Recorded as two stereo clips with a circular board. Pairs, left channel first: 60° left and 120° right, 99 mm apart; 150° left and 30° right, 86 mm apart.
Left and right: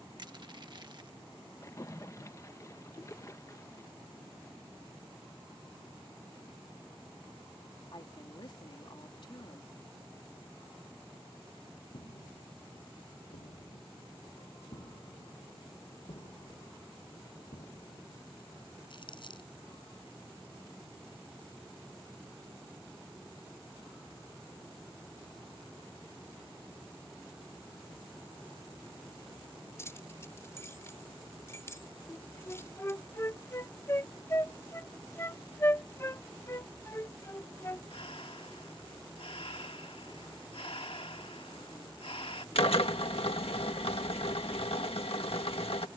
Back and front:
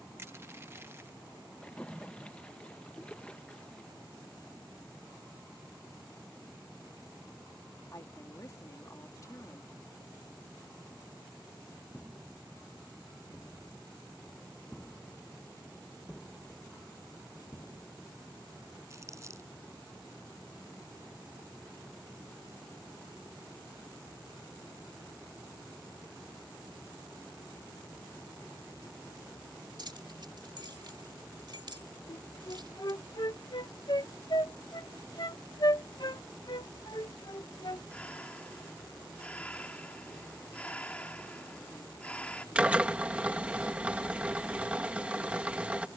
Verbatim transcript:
I've been listening off tune.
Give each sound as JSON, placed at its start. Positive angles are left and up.
{"t": 0.2, "sound": "crushing", "azimuth_deg": -85}
{"t": 1.6, "sound": "a splash", "azimuth_deg": 80}
{"t": 7.9, "sound": "a woman speaking", "azimuth_deg": 100}
{"t": 11.9, "sound": "footsteps", "azimuth_deg": 55}
{"t": 18.9, "sound": "crumpling", "azimuth_deg": 25}
{"t": 29.8, "sound": "keys jangling", "azimuth_deg": -5}
{"t": 32.1, "sound": "a flute", "azimuth_deg": 120}
{"t": 37.9, "sound": "breathing", "azimuth_deg": 75}
{"t": 42.5, "sound": "a drill", "azimuth_deg": 45}